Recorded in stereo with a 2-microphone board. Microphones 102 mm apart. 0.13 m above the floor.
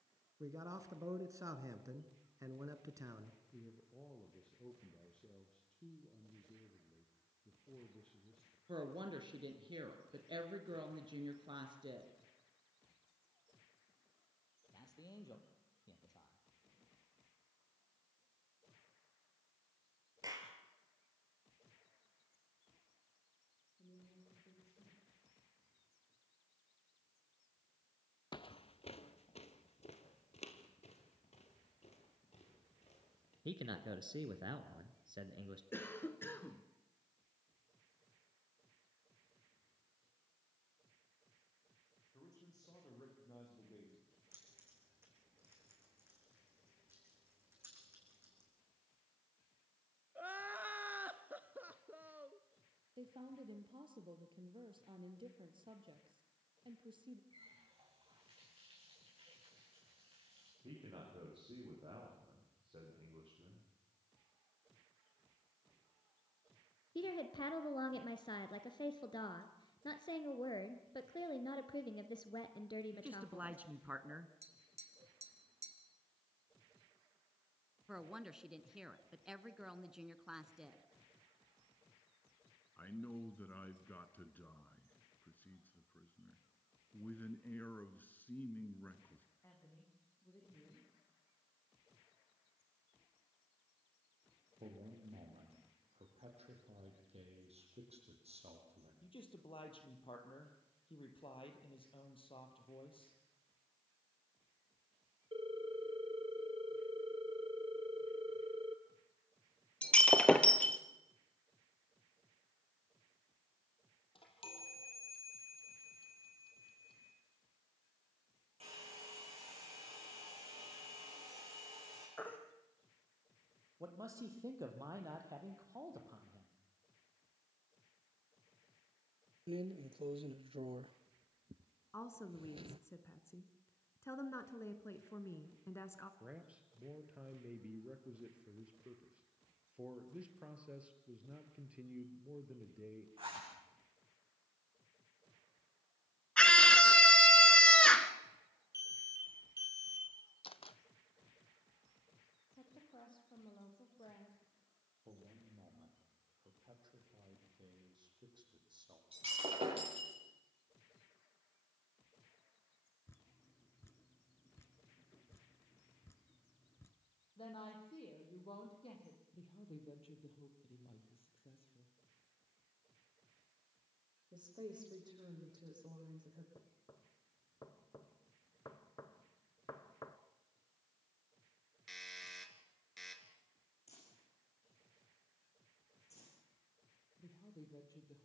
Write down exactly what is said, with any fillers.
We got off the boat at Southampton and went up to town. We have all of us opened ourselves too unreservedly before this is... For a wonder she didn't hear it, but every girl in the junior class did. That's the angel, he emphasized. He cannot go to sea without one, said the English. Richard sought a recognizable baby. They found it impossible to converse on indifferent subjects, and proceeded. He cannot go to sea without one, said the Englishman. Peter had paddled along at my side like a faithful dog, not saying a word, but clearly not approving of this wet and dirty metropolis. Just oblige me, partner. For a wonder she didn't hear it, but every girl in the junior class did. I know that I've got to die, proceeds the prisoner, with an air of seeming recklessness. Anthony, was it you? For one moment, her petrified gaze fixed itself like... You just oblige me, partner, he replied in his own soft voice. What must he think of my not having called upon him? In and closing a drawer. Also, Louise, said Patsy, tell them not to lay a plate for me and ask off. Perhaps more time may be requisite for this purpose, for this process was not continued more than a day. Kept a crust from a loaf of bread. For one moment, her petrified gaze fixed itself. Then I fear you won't get it. But he hardly ventured to hope that he might be successful. His face returned to its lines of hypocrisy. But he hardly ventured to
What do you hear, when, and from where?
0.4 s a man speaking: 30° right (ahead or behind), 1.8 m
3.5 s a man speaking: 10° left (ahead or behind), 2.5 m
8.7 s a woman speaking: 50° right (ahead or behind), 2 m
14.7 s a man speaking: 35° left (ahead or behind), 2.5 m
20.2 s a clap: 35° right (ahead or behind), 3 m
23.8 s a woman speaking: 75° left (ahead or behind), 7.5 m
28.3 s footsteps: 45° left (ahead or behind), 0.5 m; by 33.4 s 85° left, 6 m
33.5 s a man speaking: 45° right (ahead or behind), 1.6 m
35.7 s a cough: 20° left (ahead or behind), 1.5 m
42.1 s a man speaking: 35° left (ahead or behind), 9 m
44.3 s keys jangling: 20° right (ahead or behind), 6 m
50.1 s crying: 15° right (ahead or behind), 0.9 m
53.0 s a woman speaking: 50° right (ahead or behind), 2.5 m
57.3 s a running tap: 55° right (ahead or behind), 7 m
60.6 s a man speaking: 45° right (ahead or behind), 7.5 m
67.0 s a woman speaking: 45° left (ahead or behind), 1.7 m
72.9 s a man speaking: 15° right (ahead or behind), 1.5 m
74.4 s tapping: 80° right, 2 m
77.9 s a woman speaking: 5° right (ahead or behind), 1.1 m
82.8 s a man speaking: 15° left (ahead or behind), 1.5 m
89.4 s a woman speaking: 25° left (ahead or behind), 7 m
94.6 s a man speaking: 75° right (ahead or behind), 5 m
99.0 s a man speaking: 55° left (ahead or behind), 4 m
105.3 s a ringtone: 55° right (ahead or behind), 1.8 m
109.8 s breaking glass: 10° left (ahead or behind), 1.7 m
114.2 s a chime: 55° left (ahead or behind), 3.5 m
118.6 s a hair dryer: 65° right (ahead or behind), 9 m
122.2 s a baby crying: 15° left (ahead or behind), 2.5 m
123.8 s a man speaking: 30° right (ahead or behind), 3.5 m
129.5 s a drawer: 60° right (ahead or behind), 0.7 m
131.9 s a woman speaking: 25° left (ahead or behind), 1.8 m
136.2 s a man speaking: 10° right (ahead or behind), 2.5 m
143.2 s a zipper: 55° right (ahead or behind), 8 m
146.4 s a scream: 10° left (ahead or behind), 1.3 m
148.7 s an alarm: 35° left (ahead or behind), 1.5 m
150.4 s a camera shutter: 60° left (ahead or behind), 0.7 m
152.6 s a woman speaking: 50° left (ahead or behind), 5 m
155.1 s a man speaking: 45° right (ahead or behind), 6 m
159.1 s breaking glass: 60° right (ahead or behind), 8.5 m
163.1 s dripping: 25° left (ahead or behind), 1.3 m
167.4 s a woman speaking: 60° left (ahead or behind), 5.5 m
169.3 s a woman speaking: 60° left (ahead or behind), 4 m
174.3 s a woman speaking: 45° right (ahead or behind), 7.5 m
176.6 s knocking: 35° left (ahead or behind), 0.9 m
181.9 s a doorbell: centre (ahead or behind), 2 m
183.9 s crumpling: 80° left, 8.5 m
187.2 s a woman speaking: 35° left (ahead or behind), 4 m